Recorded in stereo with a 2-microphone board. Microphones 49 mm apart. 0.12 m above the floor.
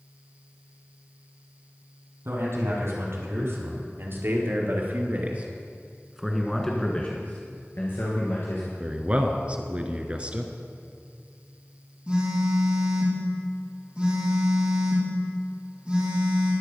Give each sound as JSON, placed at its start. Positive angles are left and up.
{"t": 2.2, "sound": "a man speaking", "side_deg": -70, "distance_m": 4.5}
{"t": 8.8, "sound": "a man speaking", "side_deg": -25, "distance_m": 1.3}
{"t": 12.1, "sound": "a phone buzzing", "side_deg": -20, "distance_m": 4.5}